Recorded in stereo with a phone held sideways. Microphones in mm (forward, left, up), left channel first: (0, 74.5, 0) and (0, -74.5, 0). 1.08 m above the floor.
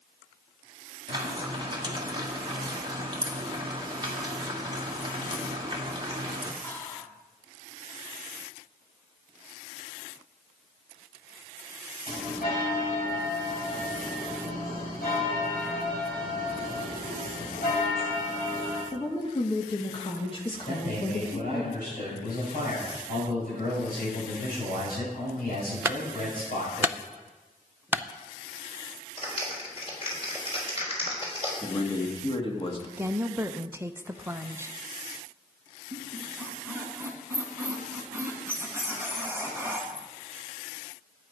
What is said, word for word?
Moved in the college was called. That day, what I understood was a fire, although the girl was able to visualize it only as a big red spot. When they heard it was Daniel Burton takes the plunge.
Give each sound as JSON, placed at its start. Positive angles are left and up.
{"t": 1.1, "sound": "frying", "side_deg": -30, "distance_m": 1.6}
{"t": 6.6, "sound": "whispering", "side_deg": 15, "distance_m": 1.8}
{"t": 12.1, "sound": "a bell", "side_deg": 80, "distance_m": 6.5}
{"t": 18.9, "sound": "a woman speaking", "side_deg": 35, "distance_m": 1.2}
{"t": 20.7, "sound": "a man speaking", "side_deg": 85, "distance_m": 6.5}
{"t": 25.9, "sound": "a clunk", "side_deg": -15, "distance_m": 0.5}
{"t": 29.2, "sound": "a clap", "side_deg": 40, "distance_m": 3.5}
{"t": 31.6, "sound": "a man speaking", "side_deg": 35, "distance_m": 1.6}
{"t": 33.0, "sound": "a woman speaking", "side_deg": -15, "distance_m": 0.6}
{"t": 35.9, "sound": "a squeak", "side_deg": -15, "distance_m": 2.5}